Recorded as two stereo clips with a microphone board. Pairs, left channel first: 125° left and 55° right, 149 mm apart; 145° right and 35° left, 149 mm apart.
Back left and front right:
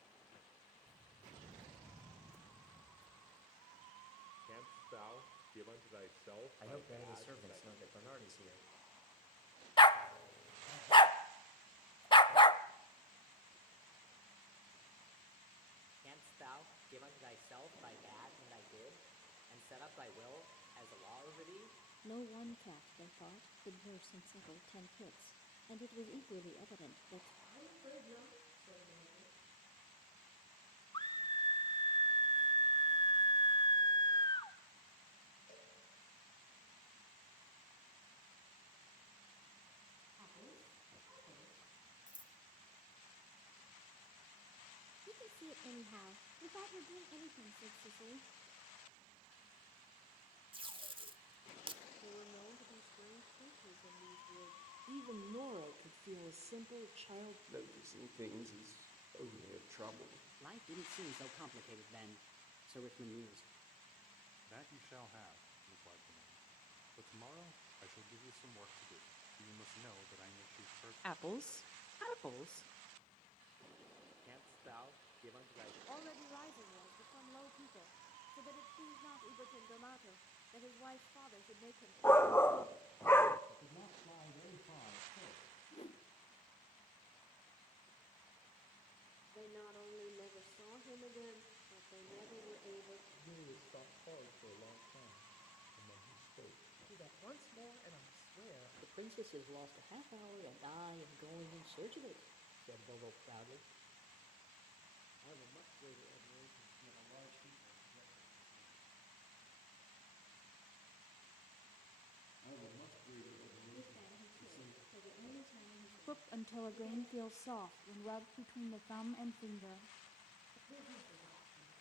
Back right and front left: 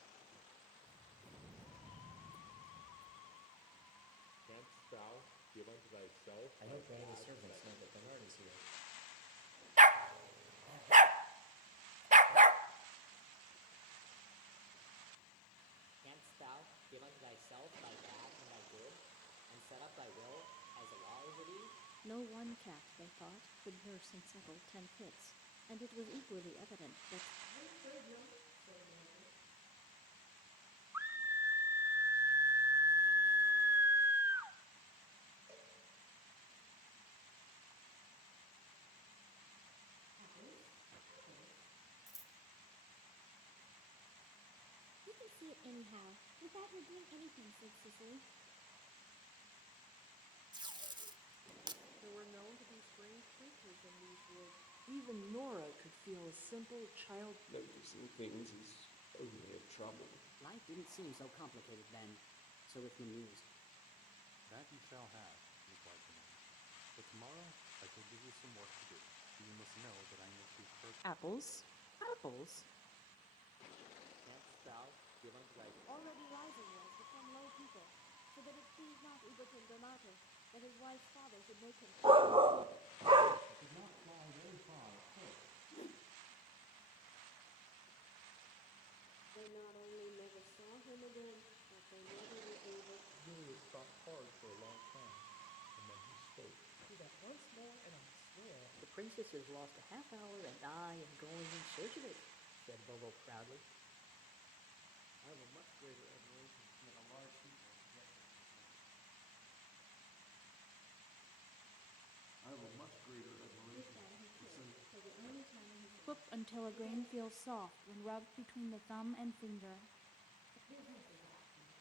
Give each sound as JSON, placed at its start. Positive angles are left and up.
{"t": 0.9, "sound": "footsteps", "azimuth_deg": -110, "distance_m": 0.6}
{"t": 4.5, "sound": "a man speaking", "azimuth_deg": -130, "distance_m": 1.2}
{"t": 6.6, "sound": "a man speaking", "azimuth_deg": 35, "distance_m": 2.0}
{"t": 9.8, "sound": "a dog barking", "azimuth_deg": 65, "distance_m": 0.7}
{"t": 16.0, "sound": "a man speaking", "azimuth_deg": 20, "distance_m": 1.8}
{"t": 22.0, "sound": "a woman speaking", "azimuth_deg": 130, "distance_m": 0.8}
{"t": 27.4, "sound": "a woman speaking", "azimuth_deg": 0, "distance_m": 8.5}
{"t": 30.9, "sound": "a scream", "azimuth_deg": 100, "distance_m": 0.9}
{"t": 35.5, "sound": "a cowbell", "azimuth_deg": 110, "distance_m": 4.0}
{"t": 40.2, "sound": "a woman speaking", "azimuth_deg": 15, "distance_m": 5.0}
{"t": 42.1, "sound": "scissors", "azimuth_deg": 120, "distance_m": 1.6}
{"t": 45.1, "sound": "a woman speaking", "azimuth_deg": 25, "distance_m": 0.9}
{"t": 50.5, "sound": "tape being pulled", "azimuth_deg": -15, "distance_m": 1.0}
{"t": 52.0, "sound": "a woman speaking", "azimuth_deg": 110, "distance_m": 1.1}
{"t": 54.9, "sound": "a woman speaking", "azimuth_deg": -40, "distance_m": 1.3}
{"t": 57.5, "sound": "a man speaking", "azimuth_deg": -120, "distance_m": 1.8}
{"t": 60.4, "sound": "a man speaking", "azimuth_deg": -135, "distance_m": 1.0}
{"t": 64.5, "sound": "a man speaking", "azimuth_deg": 25, "distance_m": 1.2}
{"t": 71.0, "sound": "a woman speaking", "azimuth_deg": -160, "distance_m": 0.7}
{"t": 74.3, "sound": "a man speaking", "azimuth_deg": 10, "distance_m": 1.0}
{"t": 75.9, "sound": "a woman speaking", "azimuth_deg": -165, "distance_m": 0.9}
{"t": 82.0, "sound": "a shout", "azimuth_deg": 60, "distance_m": 0.9}
{"t": 83.5, "sound": "a man speaking", "azimuth_deg": 75, "distance_m": 3.0}
{"t": 85.7, "sound": "a whoosh", "azimuth_deg": 170, "distance_m": 1.0}
{"t": 89.3, "sound": "a woman speaking", "azimuth_deg": -150, "distance_m": 1.6}
{"t": 93.1, "sound": "a man speaking", "azimuth_deg": 130, "distance_m": 1.7}
{"t": 96.9, "sound": "a woman speaking", "azimuth_deg": -170, "distance_m": 2.5}
{"t": 98.8, "sound": "a man speaking", "azimuth_deg": -40, "distance_m": 1.4}
{"t": 105.2, "sound": "a man speaking", "azimuth_deg": 100, "distance_m": 1.7}
{"t": 106.8, "sound": "a man speaking", "azimuth_deg": -80, "distance_m": 3.5}
{"t": 112.4, "sound": "a man speaking", "azimuth_deg": 130, "distance_m": 4.0}
{"t": 113.7, "sound": "a woman speaking", "azimuth_deg": 90, "distance_m": 7.0}
{"t": 116.1, "sound": "a woman speaking", "azimuth_deg": 130, "distance_m": 0.8}
{"t": 120.7, "sound": "a woman speaking", "azimuth_deg": 20, "distance_m": 7.0}